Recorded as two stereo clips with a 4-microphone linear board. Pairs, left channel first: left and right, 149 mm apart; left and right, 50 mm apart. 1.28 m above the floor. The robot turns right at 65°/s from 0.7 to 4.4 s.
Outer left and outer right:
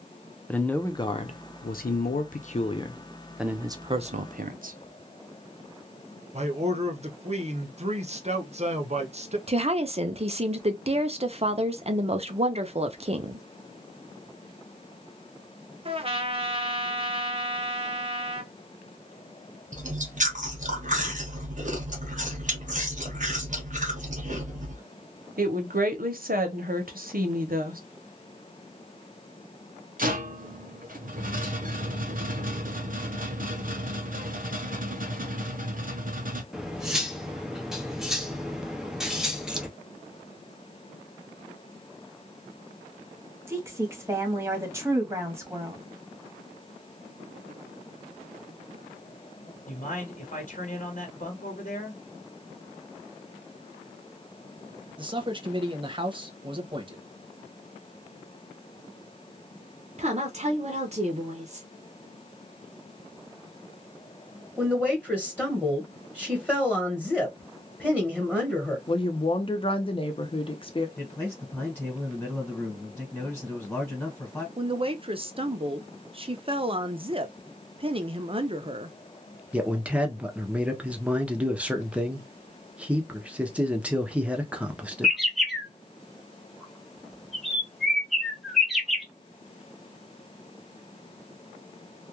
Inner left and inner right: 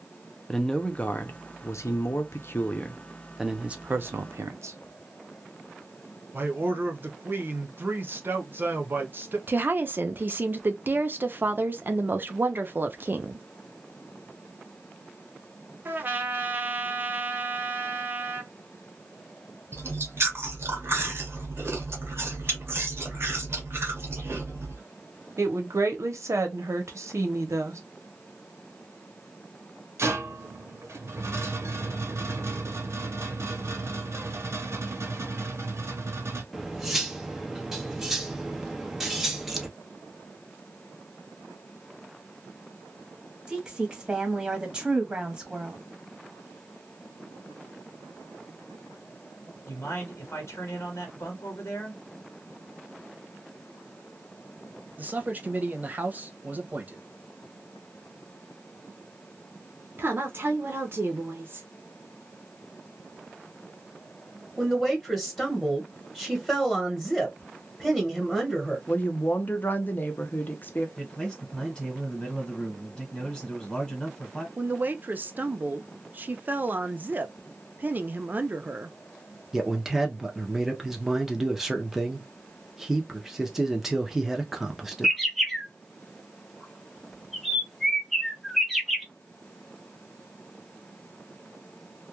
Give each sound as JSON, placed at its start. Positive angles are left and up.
{"t": 0.5, "sound": "a man speaking", "azimuth_deg": 10, "distance_m": 0.5}
{"t": 6.3, "sound": "a man speaking", "side_deg": -50, "distance_m": 0.7}
{"t": 9.5, "sound": "a woman speaking", "side_deg": -45, "distance_m": 0.5}
{"t": 15.8, "sound": "a trumpet", "side_deg": -40, "distance_m": 0.6}
{"t": 19.7, "sound": "chewing", "side_deg": -55, "distance_m": 0.9}
{"t": 25.4, "sound": "a woman speaking", "side_deg": -75, "distance_m": 0.8}
{"t": 30.0, "sound": "a rattle", "side_deg": -70, "distance_m": 0.7}
{"t": 36.5, "sound": "cutlery clinking", "side_deg": -5, "distance_m": 0.6}
{"t": 39.5, "sound": "keys jangling", "side_deg": -5, "distance_m": 0.5}
{"t": 43.5, "sound": "a woman speaking", "side_deg": -15, "distance_m": 0.9}
{"t": 49.7, "sound": "a man speaking", "side_deg": 65, "distance_m": 1.0}
{"t": 55.0, "sound": "a man speaking", "side_deg": -35, "distance_m": 0.8}
{"t": 60.0, "sound": "a woman speaking", "side_deg": -50, "distance_m": 0.6}
{"t": 64.6, "sound": "a woman speaking", "side_deg": 10, "distance_m": 1.1}
{"t": 68.9, "sound": "a woman speaking", "side_deg": 35, "distance_m": 0.6}
{"t": 71.0, "sound": "a man speaking", "side_deg": 10, "distance_m": 1.3}
{"t": 74.6, "sound": "a woman speaking", "side_deg": -40, "distance_m": 0.5}
{"t": 79.5, "sound": "a man speaking", "side_deg": -10, "distance_m": 0.7}
{"t": 85.0, "sound": "a bird", "side_deg": 0, "distance_m": 0.7}